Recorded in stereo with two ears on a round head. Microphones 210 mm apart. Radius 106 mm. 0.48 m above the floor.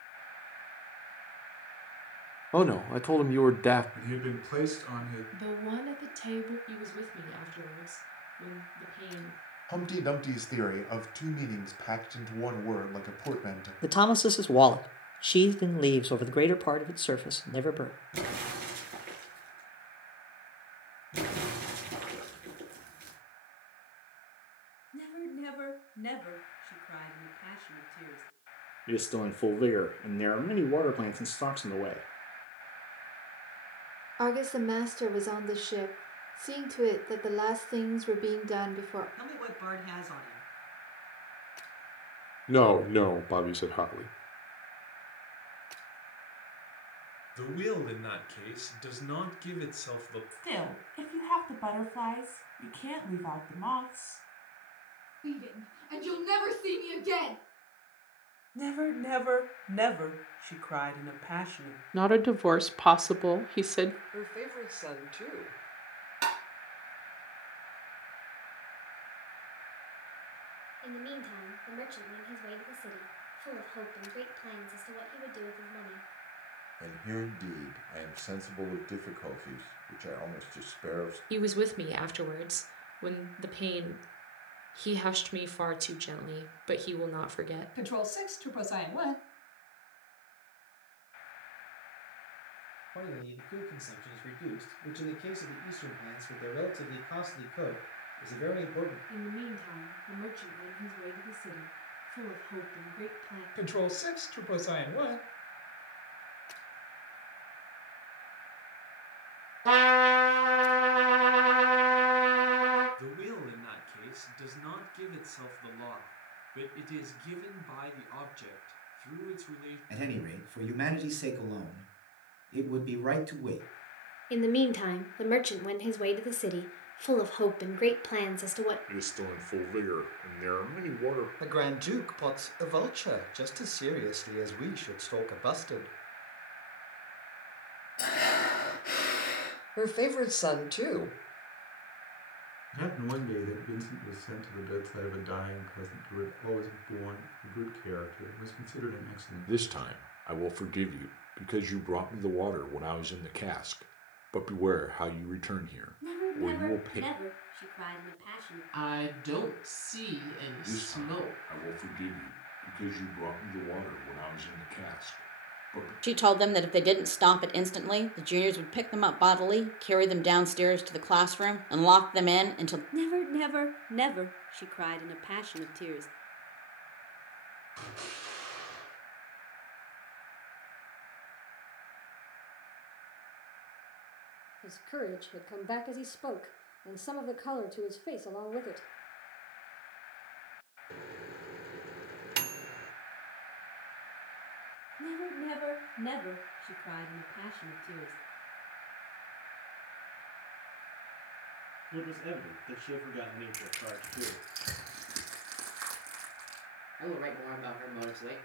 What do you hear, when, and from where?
2.5 s a man speaking: 10° left (ahead or behind), 0.8 m
4.0 s a man speaking: 75° right (ahead or behind), 5.5 m
5.3 s a woman speaking: 60° right (ahead or behind), 3 m
6.7 s a woman speaking: 55° right (ahead or behind), 5.5 m
9.7 s a man speaking: 20° left (ahead or behind), 2.5 m
13.8 s a man speaking: 20° left (ahead or behind), 0.7 m
18.1 s an explosion: 40° right (ahead or behind), 5 m
24.9 s a woman speaking: 40° left (ahead or behind), 2.5 m
28.9 s a man speaking: 25° left (ahead or behind), 0.8 m
34.2 s a woman speaking: 20° right (ahead or behind), 1.4 m
39.2 s a man speaking: 70° right (ahead or behind), 4.5 m
42.5 s a man speaking: 25° left (ahead or behind), 0.8 m
47.4 s a man speaking: 50° left (ahead or behind), 2.5 m
50.3 s a woman speaking: 10° left (ahead or behind), 3.5 m
55.2 s a shout: 20° right (ahead or behind), 5 m
58.5 s a woman speaking: 10° right (ahead or behind), 2.5 m
61.9 s a woman speaking: 5° right (ahead or behind), 0.8 m
64.1 s a woman speaking: 5° right (ahead or behind), 1.9 m
66.2 s tapping: 60° right (ahead or behind), 1.9 m
70.8 s a woman speaking: 25° right (ahead or behind), 5 m
76.8 s a man speaking: 15° right (ahead or behind), 1.8 m
81.3 s a woman speaking: 45° right (ahead or behind), 1.3 m
87.8 s a woman speaking: 75° left (ahead or behind), 3 m
93.0 s a man speaking: 50° left (ahead or behind), 1.9 m
99.1 s a woman speaking: 20° right (ahead or behind), 5.5 m
103.5 s a woman speaking: 50° left (ahead or behind), 2 m
109.7 s a trumpet: 30° right (ahead or behind), 4 m
113.0 s a man speaking: 70° right (ahead or behind), 3.5 m
119.9 s a man speaking: 50° right (ahead or behind), 3 m
124.3 s a woman speaking: 30° left (ahead or behind), 1.4 m
128.9 s a man speaking: 45° right (ahead or behind), 1.6 m
131.4 s a man speaking: 65° right (ahead or behind), 1.8 m
138.0 s breathing: 40° left (ahead or behind), 1.7 m
139.8 s a woman speaking: 20° left (ahead or behind), 1.9 m
142.7 s a man speaking: 70° left (ahead or behind), 3.5 m
149.5 s a man speaking: 15° right (ahead or behind), 1.1 m
156.0 s a woman speaking: 60° right (ahead or behind), 4.5 m
158.7 s a woman speaking: 70° right (ahead or behind), 3.5 m
160.6 s a man speaking: 20° left (ahead or behind), 4.5 m
166.0 s a woman speaking: 25° right (ahead or behind), 1.1 m
172.9 s a woman speaking: 30° right (ahead or behind), 0.8 m
177.8 s an explosion: 75° right (ahead or behind), 6.5 m
184.6 s a woman speaking: 20° left (ahead or behind), 1.5 m
190.9 s a microwave: 45° right (ahead or behind), 1.1 m
195.0 s a woman speaking: 30° left (ahead or behind), 3.5 m
201.9 s a man speaking: 70° right (ahead or behind), 5 m
203.5 s crushing: 60° right (ahead or behind), 5.5 m
207.0 s a man speaking: 45° right (ahead or behind), 6 m